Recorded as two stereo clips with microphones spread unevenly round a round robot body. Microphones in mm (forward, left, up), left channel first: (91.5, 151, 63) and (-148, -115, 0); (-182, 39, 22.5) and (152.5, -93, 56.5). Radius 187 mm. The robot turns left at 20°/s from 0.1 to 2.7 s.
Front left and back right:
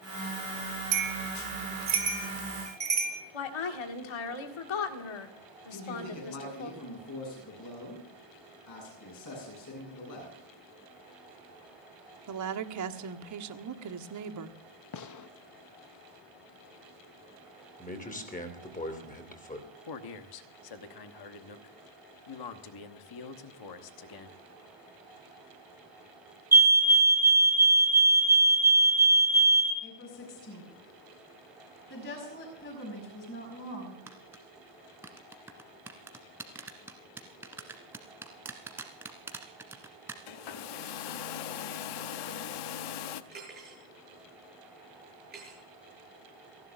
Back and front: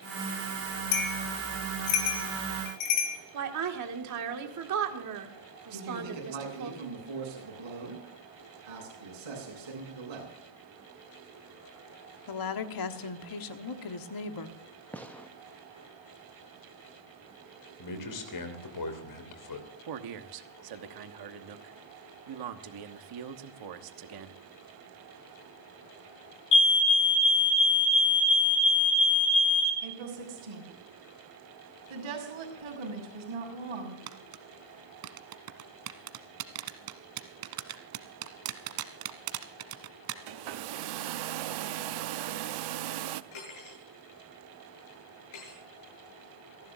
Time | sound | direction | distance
0.9 | a bell | 170° right | 3 m
3.3 | a woman speaking | 25° left | 2 m
5.7 | a man speaking | straight ahead | 9.5 m
12.3 | a woman speaking | 170° right | 1.4 m
14.9 | a gunshot | 80° left | 0.8 m
17.8 | a man speaking | 120° left | 3 m
19.9 | a man speaking | 10° left | 1.3 m
26.5 | a fire alarm | 155° left | 2 m
29.8 | a woman speaking | 15° right | 6.5 m
34.1 | tapping | 45° right | 1.2 m
40.3 | a hair dryer | 15° left | 0.7 m
43.3 | cutlery clinking | 160° left | 8.5 m